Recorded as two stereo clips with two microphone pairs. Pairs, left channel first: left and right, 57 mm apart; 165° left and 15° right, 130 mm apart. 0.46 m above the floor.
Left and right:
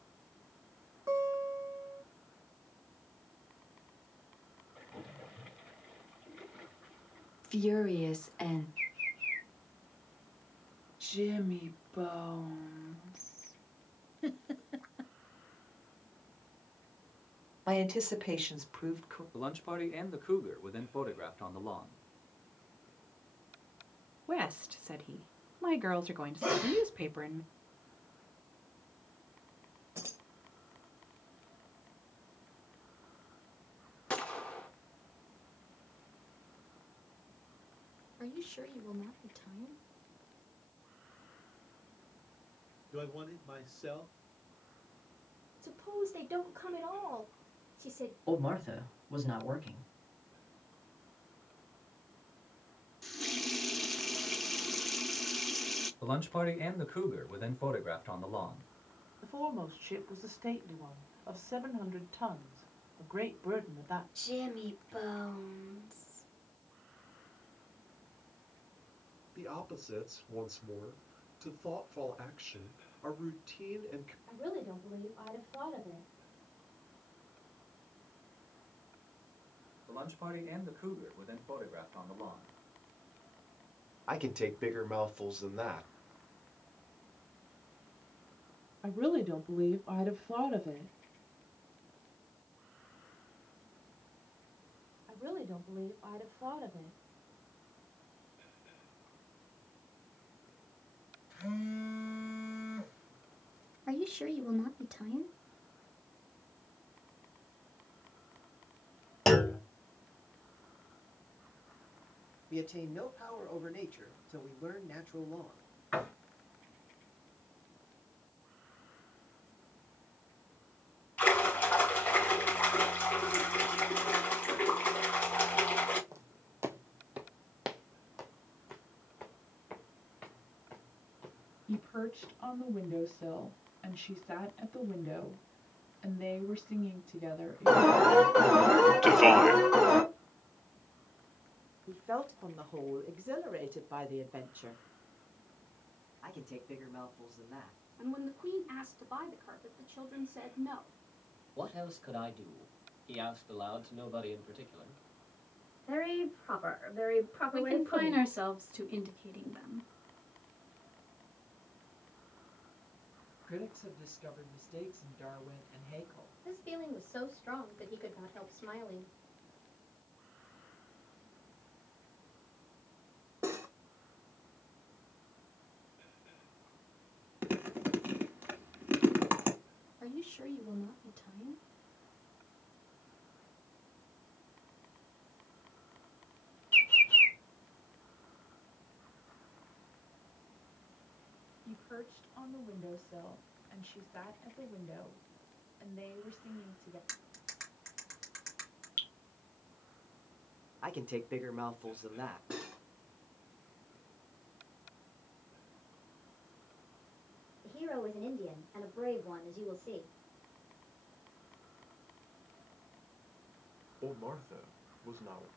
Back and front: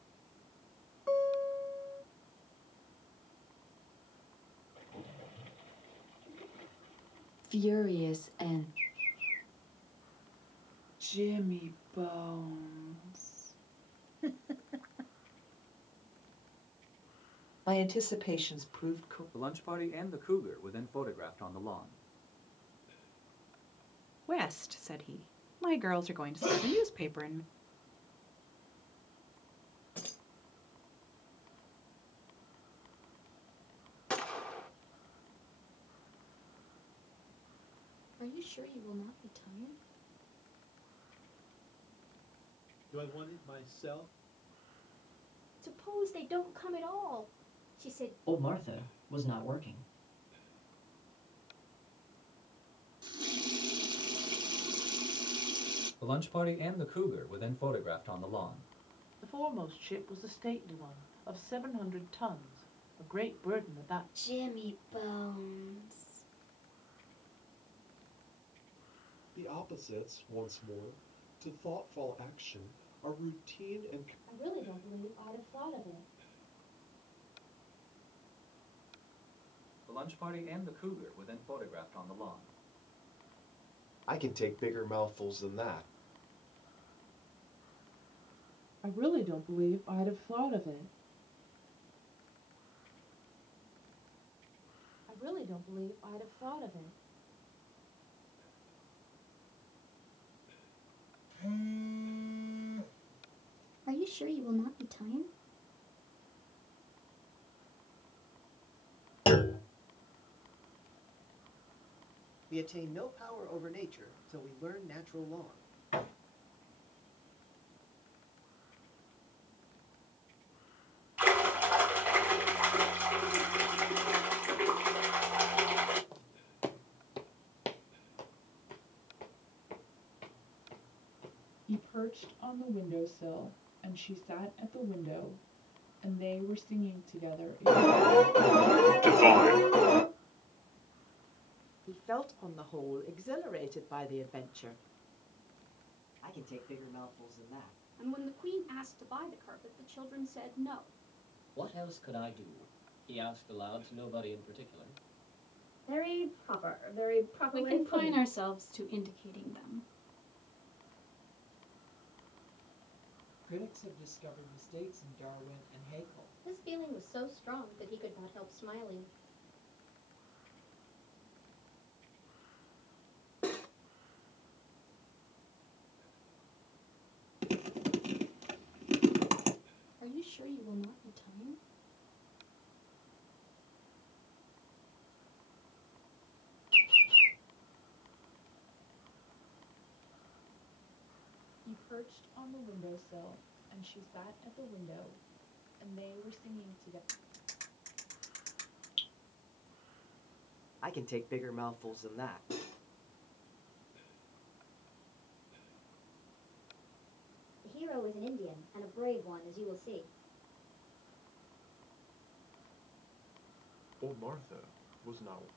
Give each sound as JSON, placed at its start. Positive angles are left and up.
{"t": 1.1, "sound": "a guitar", "azimuth_deg": -110, "distance_m": 1.4}
{"t": 4.8, "sound": "a splash", "azimuth_deg": 175, "distance_m": 4.0}
{"t": 7.4, "sound": "a woman speaking", "azimuth_deg": 150, "distance_m": 1.0}
{"t": 8.8, "sound": "a bird", "azimuth_deg": 170, "distance_m": 3.0}
{"t": 11.0, "sound": "a woman speaking", "azimuth_deg": -20, "distance_m": 1.1}
{"t": 14.2, "sound": "a giggle", "azimuth_deg": -10, "distance_m": 0.5}
{"t": 17.7, "sound": "a woman speaking", "azimuth_deg": -160, "distance_m": 1.6}
{"t": 19.3, "sound": "a man speaking", "azimuth_deg": 135, "distance_m": 0.7}
{"t": 24.3, "sound": "a woman speaking", "azimuth_deg": -95, "distance_m": 0.7}
{"t": 26.4, "sound": "a sneeze", "azimuth_deg": -170, "distance_m": 1.9}
{"t": 29.9, "sound": "keys jangling", "azimuth_deg": -120, "distance_m": 1.3}
{"t": 34.1, "sound": "a gunshot", "azimuth_deg": 100, "distance_m": 0.9}
{"t": 38.2, "sound": "a woman speaking", "azimuth_deg": 165, "distance_m": 1.9}
{"t": 42.9, "sound": "a man speaking", "azimuth_deg": 180, "distance_m": 0.9}
{"t": 45.6, "sound": "a woman speaking", "azimuth_deg": -85, "distance_m": 1.2}
{"t": 48.3, "sound": "a man speaking", "azimuth_deg": 180, "distance_m": 3.0}
{"t": 53.0, "sound": "a running tap", "azimuth_deg": 0, "distance_m": 0.6}
{"t": 56.0, "sound": "a man speaking", "azimuth_deg": 140, "distance_m": 1.6}
{"t": 59.2, "sound": "a woman speaking", "azimuth_deg": -90, "distance_m": 1.8}
{"t": 64.2, "sound": "a woman speaking", "azimuth_deg": 170, "distance_m": 2.0}
{"t": 69.3, "sound": "a man speaking", "azimuth_deg": 180, "distance_m": 4.0}
{"t": 74.3, "sound": "a woman speaking", "azimuth_deg": 165, "distance_m": 2.5}
{"t": 79.9, "sound": "a man speaking", "azimuth_deg": -90, "distance_m": 1.6}
{"t": 84.1, "sound": "a man speaking", "azimuth_deg": -160, "distance_m": 1.3}
{"t": 88.8, "sound": "a woman speaking", "azimuth_deg": -20, "distance_m": 0.8}
{"t": 95.1, "sound": "a woman speaking", "azimuth_deg": -75, "distance_m": 1.4}
{"t": 101.3, "sound": "a phone buzzing", "azimuth_deg": -175, "distance_m": 2.5}
{"t": 103.9, "sound": "a woman speaking", "azimuth_deg": -15, "distance_m": 1.1}
{"t": 109.3, "sound": "a clunk", "azimuth_deg": 170, "distance_m": 1.0}
{"t": 112.5, "sound": "a man speaking", "azimuth_deg": 100, "distance_m": 1.3}
{"t": 115.9, "sound": "a door slam", "azimuth_deg": 155, "distance_m": 4.0}
{"t": 121.2, "sound": "a splash", "azimuth_deg": 50, "distance_m": 1.1}
{"t": 126.1, "sound": "footsteps", "azimuth_deg": -95, "distance_m": 0.9}
{"t": 131.7, "sound": "a woman speaking", "azimuth_deg": 160, "distance_m": 3.0}
{"t": 137.7, "sound": "an alarm", "azimuth_deg": 175, "distance_m": 3.0}
{"t": 139.0, "sound": "a man speaking", "azimuth_deg": -20, "distance_m": 0.9}
{"t": 141.9, "sound": "a woman speaking", "azimuth_deg": -115, "distance_m": 1.0}
{"t": 146.2, "sound": "a man speaking", "azimuth_deg": -170, "distance_m": 2.5}
{"t": 148.0, "sound": "a woman speaking", "azimuth_deg": -60, "distance_m": 1.6}
{"t": 151.6, "sound": "a man speaking", "azimuth_deg": -170, "distance_m": 2.5}
{"t": 155.9, "sound": "a woman speaking", "azimuth_deg": 155, "distance_m": 2.5}
{"t": 157.5, "sound": "a woman speaking", "azimuth_deg": -155, "distance_m": 1.8}
{"t": 163.5, "sound": "a woman speaking", "azimuth_deg": 150, "distance_m": 3.5}
{"t": 166.4, "sound": "a woman speaking", "azimuth_deg": 140, "distance_m": 1.6}
{"t": 173.4, "sound": "cutlery clinking", "azimuth_deg": -120, "distance_m": 1.3}
{"t": 177.4, "sound": "chewing", "azimuth_deg": -40, "distance_m": 1.0}
{"t": 180.0, "sound": "a woman speaking", "azimuth_deg": 155, "distance_m": 3.0}
{"t": 186.7, "sound": "a bird", "azimuth_deg": 130, "distance_m": 1.0}
{"t": 191.7, "sound": "a woman speaking", "azimuth_deg": 145, "distance_m": 2.0}
{"t": 197.1, "sound": "cutlery clinking", "azimuth_deg": 175, "distance_m": 3.5}
{"t": 199.0, "sound": "dripping", "azimuth_deg": 140, "distance_m": 2.0}
{"t": 200.8, "sound": "a man speaking", "azimuth_deg": -130, "distance_m": 0.9}
{"t": 202.5, "sound": "cutlery clinking", "azimuth_deg": -170, "distance_m": 3.0}
{"t": 207.6, "sound": "a woman speaking", "azimuth_deg": 160, "distance_m": 1.8}
{"t": 214.0, "sound": "a man speaking", "azimuth_deg": -80, "distance_m": 1.1}